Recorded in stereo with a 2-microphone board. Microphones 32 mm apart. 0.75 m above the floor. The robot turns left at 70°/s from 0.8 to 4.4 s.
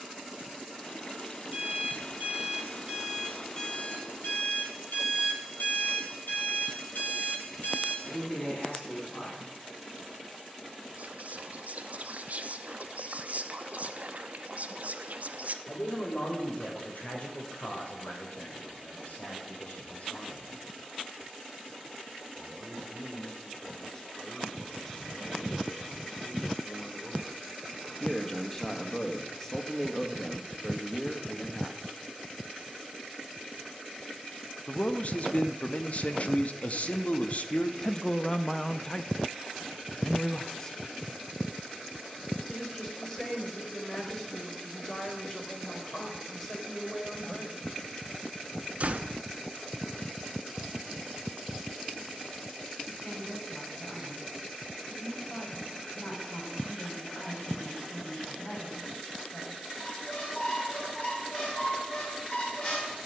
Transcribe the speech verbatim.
Maybe they ask me why. I gave him a long detail of the tragical cause of my return and the sad condition of my father. Here, Janshah abode, sultan in Oakdale, for a year and a half. The rose has been for many centuries a symbol of spirit. Tend to go around my arm tight and relax. It is just the same as if your majesty desires to hold my heart and set me away unhurt. It looks like time. You thought not comprehending the eyes of my children's letters, but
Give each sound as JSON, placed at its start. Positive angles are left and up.
{"t": 1.5, "sound": "an alarm clock", "azimuth_deg": -65, "distance_m": 3.5}
{"t": 8.1, "sound": "a man speaking", "side_deg": 60, "distance_m": 7.5}
{"t": 11.0, "sound": "whispering", "side_deg": -50, "distance_m": 0.7}
{"t": 15.7, "sound": "a man speaking", "side_deg": 55, "distance_m": 2.5}
{"t": 22.4, "sound": "a man speaking", "side_deg": 25, "distance_m": 2.5}
{"t": 28.0, "sound": "a man speaking", "side_deg": 15, "distance_m": 1.3}
{"t": 34.7, "sound": "a man speaking", "side_deg": 45, "distance_m": 0.8}
{"t": 37.8, "sound": "a man speaking", "side_deg": 20, "distance_m": 0.5}
{"t": 42.5, "sound": "a woman speaking", "side_deg": 25, "distance_m": 3.5}
{"t": 48.8, "sound": "a door slam", "side_deg": -50, "distance_m": 0.7}
{"t": 52.9, "sound": "a woman speaking", "side_deg": 75, "distance_m": 4.0}
{"t": 59.8, "sound": "a squeak", "side_deg": 45, "distance_m": 4.0}